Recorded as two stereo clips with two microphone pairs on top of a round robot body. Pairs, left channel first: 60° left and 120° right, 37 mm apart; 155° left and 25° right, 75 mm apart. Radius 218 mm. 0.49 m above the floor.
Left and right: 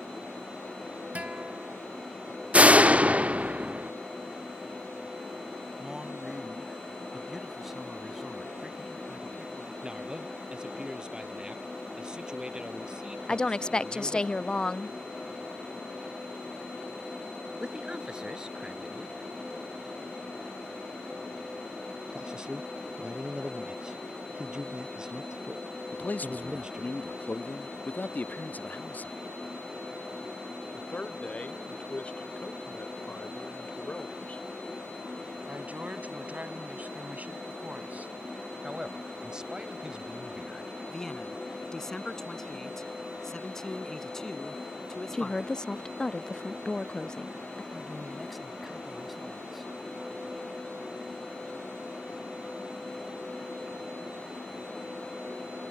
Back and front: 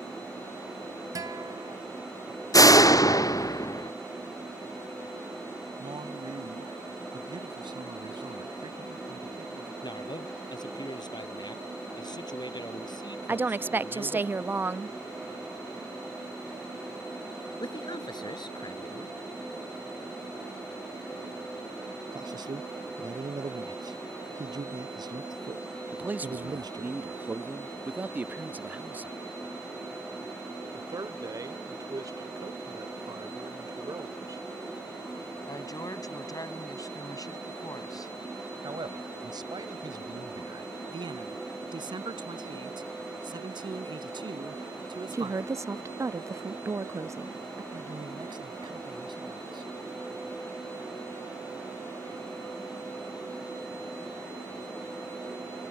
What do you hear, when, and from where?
1.1 s a guitar: 65° right
2.5 s a door slam: 175° right
5.8 s a man speaking: 40° right
9.8 s a man speaking: 170° left
13.3 s a woman speaking: 30° left
17.6 s a man speaking: 170° left
22.1 s a man speaking: 50° right
25.9 s a man speaking: 40° left
30.7 s a man speaking: 10° left
35.5 s a woman speaking: 170° right
38.6 s a man speaking: 50° right
40.9 s a man speaking: 20° right
45.1 s a woman speaking: 10° left
47.7 s a man speaking: 30° right